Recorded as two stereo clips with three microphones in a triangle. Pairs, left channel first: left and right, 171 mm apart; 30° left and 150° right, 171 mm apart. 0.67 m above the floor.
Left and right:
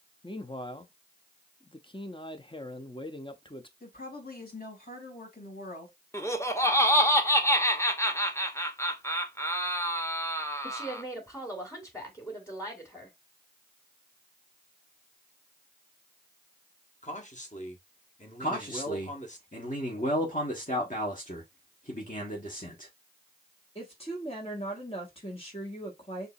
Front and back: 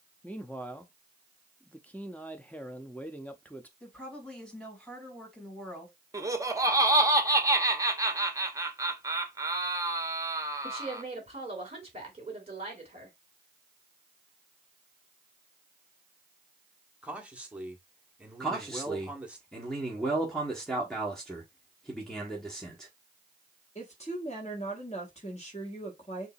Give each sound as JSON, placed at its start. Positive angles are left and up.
{"t": 0.2, "sound": "a man speaking", "azimuth_deg": 100, "distance_m": 0.6}
{"t": 3.8, "sound": "a woman speaking", "azimuth_deg": 115, "distance_m": 2.5}
{"t": 6.1, "sound": "laughter", "azimuth_deg": 155, "distance_m": 0.9}
{"t": 10.6, "sound": "a woman speaking", "azimuth_deg": 160, "distance_m": 2.5}
{"t": 17.0, "sound": "a man speaking", "azimuth_deg": 130, "distance_m": 1.3}
{"t": 18.4, "sound": "a man speaking", "azimuth_deg": 115, "distance_m": 1.3}
{"t": 23.8, "sound": "a woman speaking", "azimuth_deg": 55, "distance_m": 1.4}